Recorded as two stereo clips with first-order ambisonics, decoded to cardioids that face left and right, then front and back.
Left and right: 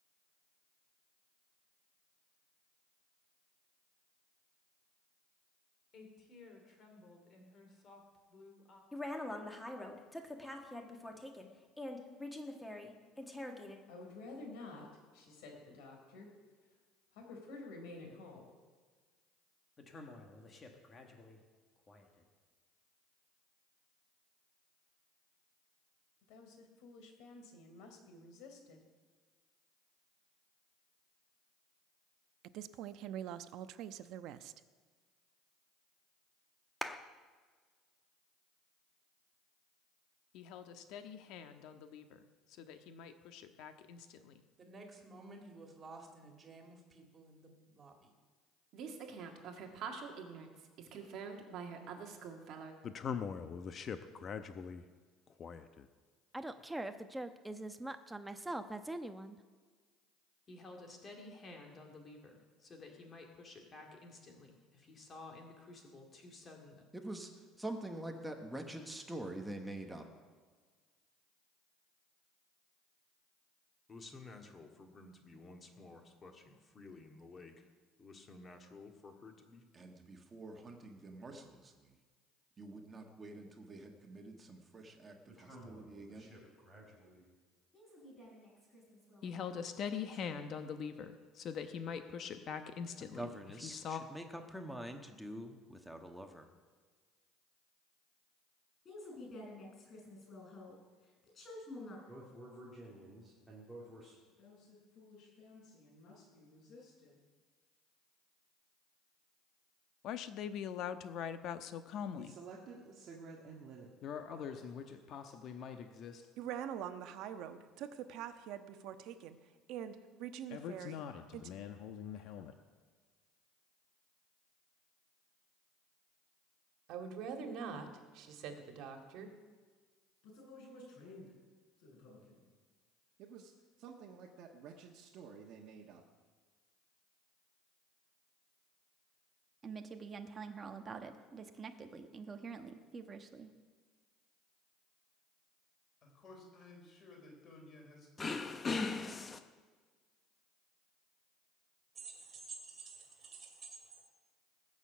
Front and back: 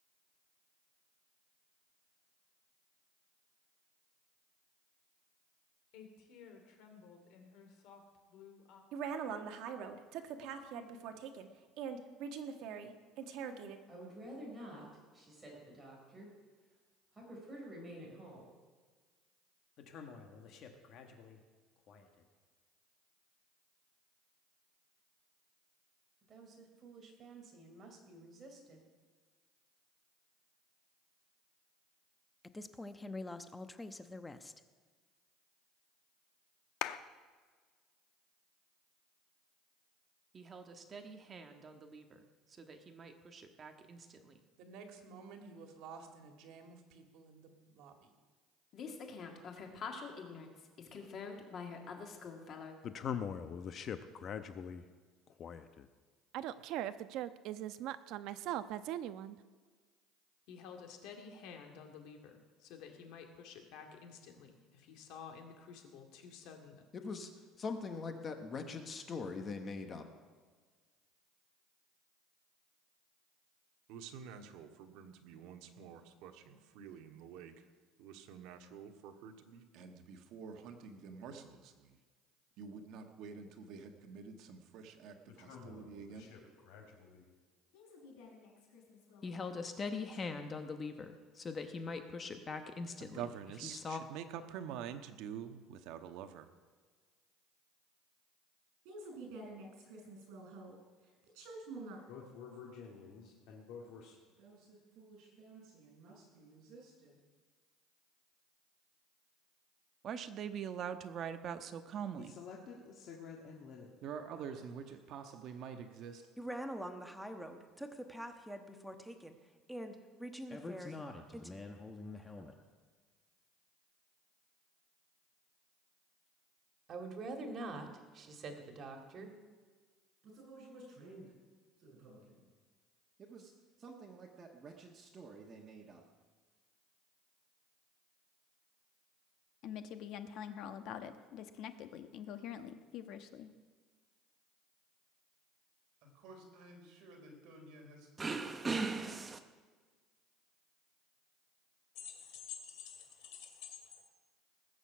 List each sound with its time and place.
5.9 s a woman speaking: 30° left, 3 m
8.9 s a woman speaking: 175° left, 1.5 m
13.9 s a woman speaking: 100° left, 4 m
19.8 s a man speaking: 25° left, 1.5 m
26.2 s a woman speaking: 115° left, 3 m
32.4 s a woman speaking: 80° right, 0.6 m
36.8 s a clap: 5° left, 0.6 m
40.3 s a woman speaking: 115° left, 1.2 m
44.6 s a woman speaking: 155° right, 2.0 m
48.7 s a woman speaking: 50° right, 1.9 m
52.8 s a man speaking: 40° left, 0.6 m
56.3 s a woman speaking: 170° right, 0.6 m
60.5 s a woman speaking: 20° left, 2 m
66.9 s a man speaking: 10° right, 1.1 m
73.9 s a man speaking: 160° left, 1.4 m
79.7 s a man speaking: 155° right, 1.4 m
85.3 s a man speaking: straight ahead, 4 m
87.7 s a woman speaking: 15° left, 5 m
89.2 s a woman speaking: 55° left, 0.8 m
93.0 s a man speaking: straight behind, 1.0 m
98.8 s a woman speaking: 155° left, 7 m
102.1 s a man speaking: straight ahead, 2.5 m
104.3 s a woman speaking: 135° left, 8 m
110.0 s a woman speaking: 130° left, 0.8 m
112.2 s a woman speaking: 45° right, 1.4 m
114.0 s a man speaking: 140° left, 0.8 m
116.4 s a woman speaking: 90° right, 1.0 m
120.5 s a man speaking: 75° left, 0.8 m
126.9 s a woman speaking: 120° right, 1.7 m
130.2 s a man speaking: 120° left, 7.5 m
133.2 s a man speaking: 120° right, 1.2 m
139.6 s a woman speaking: 25° right, 0.9 m
146.0 s a man speaking: 150° left, 4 m
148.2 s throat clearing: 135° left, 0.6 m
151.9 s keys jangling: 20° right, 2.5 m